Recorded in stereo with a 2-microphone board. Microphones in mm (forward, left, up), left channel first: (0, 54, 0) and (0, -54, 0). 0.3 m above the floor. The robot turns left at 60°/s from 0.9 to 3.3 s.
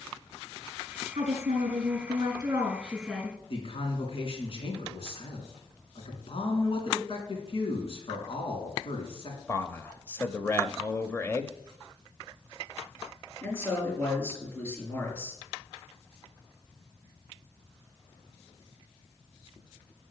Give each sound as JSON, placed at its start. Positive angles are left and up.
{"t": 1.1, "sound": "a woman speaking", "azimuth_deg": -70, "distance_m": 4.0}
{"t": 3.5, "sound": "a man speaking", "side_deg": 55, "distance_m": 3.5}
{"t": 9.5, "sound": "a man speaking", "side_deg": 15, "distance_m": 0.9}
{"t": 13.4, "sound": "a man speaking", "side_deg": 15, "distance_m": 5.0}